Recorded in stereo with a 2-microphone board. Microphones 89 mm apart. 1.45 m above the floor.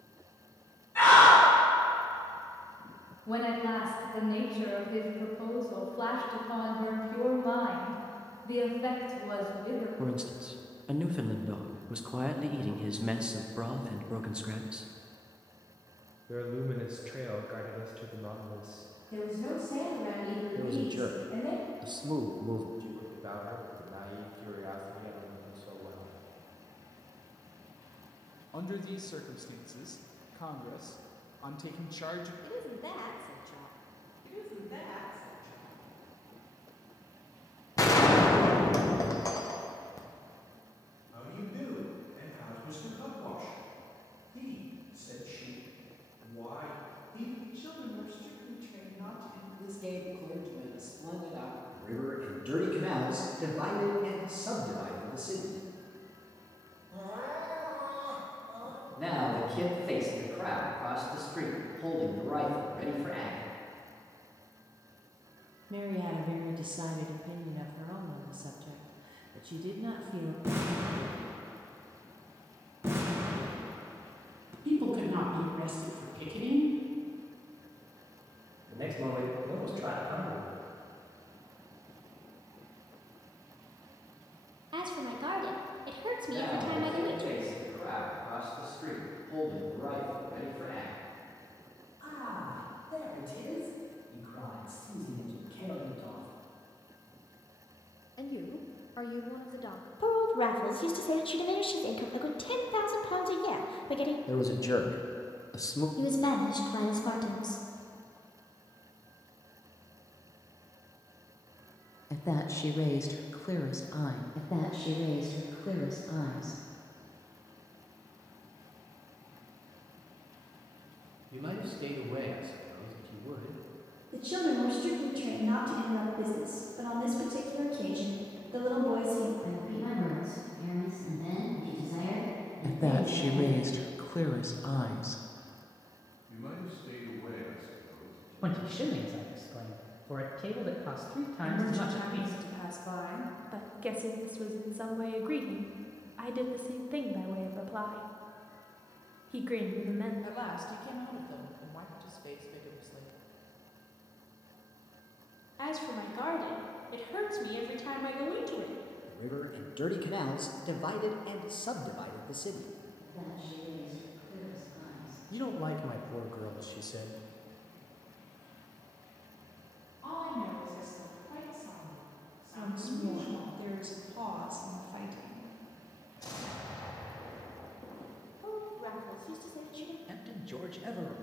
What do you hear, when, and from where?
0.9 s a scream: 25° left (ahead or behind), 2.5 m
3.3 s a woman speaking: 45° left (ahead or behind), 1.4 m
10.0 s a man speaking: 10° right (ahead or behind), 0.6 m
16.3 s a man speaking: 10° right (ahead or behind), 0.6 m
19.1 s a woman speaking: 40° left (ahead or behind), 2 m
20.6 s a man speaking: 55° right (ahead or behind), 0.6 m
22.8 s a man speaking: 50° right (ahead or behind), 1.0 m
28.5 s a man speaking: 50° left (ahead or behind), 0.6 m
32.4 s a woman speaking: 45° left (ahead or behind), 0.8 m
34.2 s a woman speaking: 45° left (ahead or behind), 1.8 m
37.8 s a gunshot: 40° left (ahead or behind), 0.7 m
41.1 s a man speaking: 50° left (ahead or behind), 2 m
47.4 s a woman speaking: 55° left (ahead or behind), 1.9 m
49.6 s a woman speaking: 10° right (ahead or behind), 1.1 m
51.7 s a man speaking: 20° right (ahead or behind), 1.2 m
56.9 s crying: 30° right (ahead or behind), 2 m
59.0 s a man speaking: centre (ahead or behind), 1.2 m
65.7 s a woman speaking: 70° right (ahead or behind), 0.5 m
70.4 s an explosion: 30° right (ahead or behind), 0.9 m
74.7 s a woman speaking: 90° right, 1.6 m
78.7 s a man speaking: 50° right (ahead or behind), 1.7 m
84.7 s a woman speaking: 60° right (ahead or behind), 0.5 m
86.3 s a man speaking: 25° left (ahead or behind), 2.5 m
92.0 s a man speaking: 80° left, 3 m
98.2 s a woman speaking: 50° left (ahead or behind), 0.6 m
100.0 s a woman speaking: 90° left, 0.6 m
104.3 s a man speaking: 40° left (ahead or behind), 0.6 m
106.0 s a woman speaking: 55° left (ahead or behind), 0.7 m
112.1 s a woman speaking: 35° left (ahead or behind), 0.6 m
114.3 s a woman speaking: 45° left (ahead or behind), 0.8 m
121.3 s a man speaking: 75° right (ahead or behind), 1.0 m
124.1 s a woman speaking: 65° right (ahead or behind), 1.1 m
129.4 s a woman speaking: 75° left (ahead or behind), 2.5 m
132.6 s a woman speaking: 30° left (ahead or behind), 0.7 m
136.3 s a man speaking: 80° left, 3 m
138.4 s a man speaking: 10° left (ahead or behind), 0.6 m
141.4 s a woman speaking: 50° left (ahead or behind), 1.1 m
143.5 s a woman speaking: 15° right (ahead or behind), 0.7 m
150.2 s a woman speaking: 55° left (ahead or behind), 0.9 m
155.6 s a woman speaking: 45° left (ahead or behind), 0.9 m
159.1 s a man speaking: 70° left (ahead or behind), 0.6 m
163.0 s a woman speaking: 30° left (ahead or behind), 2.5 m
165.3 s a man speaking: 50° left (ahead or behind), 0.6 m
170.0 s a woman speaking: 60° left (ahead or behind), 2.5 m
172.5 s a woman speaking: 80° right, 1.1 m
176.2 s an explosion: 45° left (ahead or behind), 1.0 m
178.4 s a woman speaking: 60° left (ahead or behind), 1.0 m
180.1 s a man speaking: 5° right (ahead or behind), 0.8 m